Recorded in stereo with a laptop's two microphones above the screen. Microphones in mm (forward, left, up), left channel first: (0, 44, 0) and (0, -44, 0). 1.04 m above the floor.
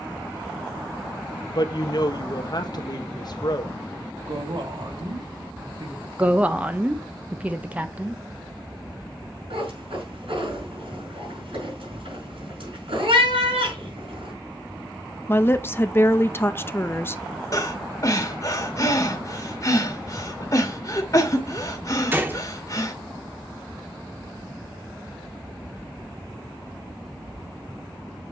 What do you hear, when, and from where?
1.5 s a woman speaking: 50° left (ahead or behind), 1.1 m
4.3 s a woman speaking: 60° right (ahead or behind), 2 m
6.2 s a woman speaking: 15° right (ahead or behind), 1.0 m
9.5 s a cat meowing: 85° right, 5.5 m
15.3 s a woman speaking: 25° left (ahead or behind), 0.7 m
17.5 s breathing: 40° left (ahead or behind), 1.7 m
22.1 s a gunshot: 25° right (ahead or behind), 0.9 m